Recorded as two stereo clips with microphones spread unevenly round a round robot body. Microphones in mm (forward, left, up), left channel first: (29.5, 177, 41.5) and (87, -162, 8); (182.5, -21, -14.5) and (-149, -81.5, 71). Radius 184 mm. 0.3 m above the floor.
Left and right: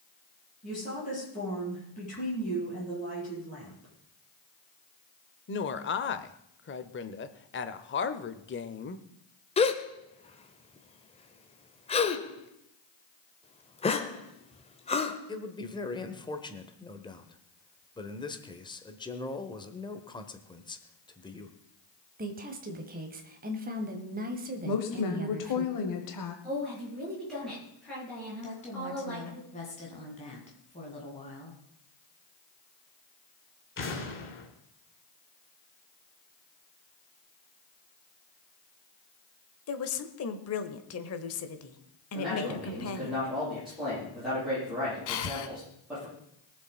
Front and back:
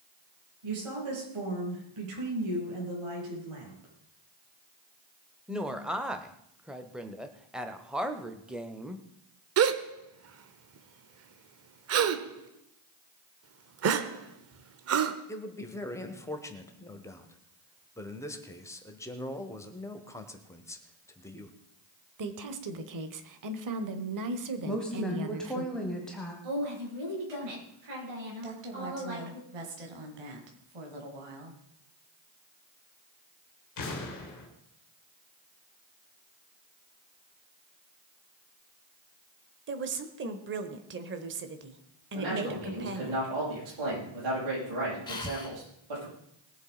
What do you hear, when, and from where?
0.6 s a woman speaking: 170° left, 7 m
5.5 s a woman speaking: 75° left, 0.9 m
9.6 s a gasp: 165° left, 0.9 m
15.3 s a man speaking: 30° left, 1.3 m
22.2 s a woman speaking: 135° right, 1.5 m
24.6 s a woman speaking: 85° left, 1.5 m
26.4 s a woman speaking: 170° right, 7 m
28.4 s a woman speaking: 175° left, 3 m
33.8 s an explosion: 45° left, 3 m
39.7 s a woman speaking: 130° left, 1.2 m
42.1 s a man speaking: 170° right, 9.5 m
45.1 s breathing: 85° left, 1.2 m